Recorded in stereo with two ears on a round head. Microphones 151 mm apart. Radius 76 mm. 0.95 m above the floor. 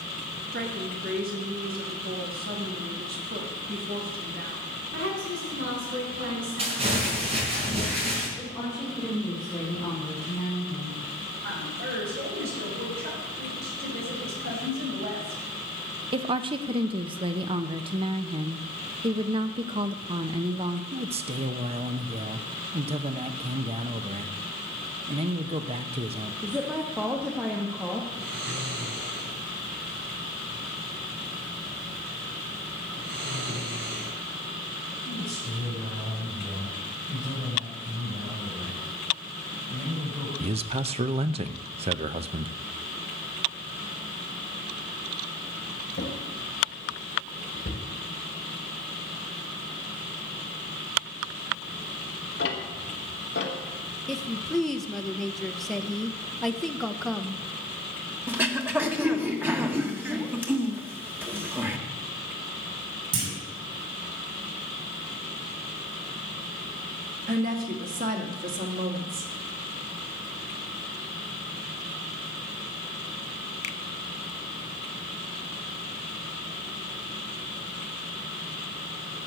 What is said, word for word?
Striking the brazen knees of the pole suddenly with his foot, he forced him down. Perhaps Missus Mossworth plans if Archie could amuse Lady Onward and Manton. On Thursday, Mister Woodchuck reached to visit his cousins in the West. If Archie could induce Lady Ongar to marry him, he would not be called upon any longer. He would stay a while on the hill until the night came down over it, and then he would go back to his own. Is it my fault if I am called? He would stay a while on the hill until the night came down over it, and then he would go back. He is past relenting, said her husband. If you please, Mother Nature, said he, I think I'll come. Her nephew was silent for some moments.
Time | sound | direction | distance
0.5 | a woman speaking | 55° right (ahead or behind) | 2.0 m
4.9 | a woman speaking | 85° right | 8 m
6.6 | crumpling | 35° right (ahead or behind) | 5.5 m
8.4 | a woman speaking | 15° left (ahead or behind) | 4 m
11.4 | a woman speaking | 60° right (ahead or behind) | 5.5 m
16.1 | a woman speaking | 30° right (ahead or behind) | 0.8 m
20.9 | a man speaking | 40° right (ahead or behind) | 0.8 m
26.4 | a woman speaking | 5° right (ahead or behind) | 1.4 m
28.1 | snoring | 60° right (ahead or behind) | 4 m
35.0 | a man speaking | 40° right (ahead or behind) | 6 m
40.4 | a man speaking | 40° right (ahead or behind) | 0.6 m
45.9 | a drawer | 65° left (ahead or behind) | 4 m
52.4 | ticking | 70° left (ahead or behind) | 2 m
54.1 | a woman speaking | centre (ahead or behind) | 0.8 m
58.3 | throat clearing | 15° right (ahead or behind) | 1.3 m
63.1 | a clunk | 85° right | 5 m
67.3 | a woman speaking | 55° right (ahead or behind) | 2.5 m
73.6 | a finger snap | 40° left (ahead or behind) | 0.5 m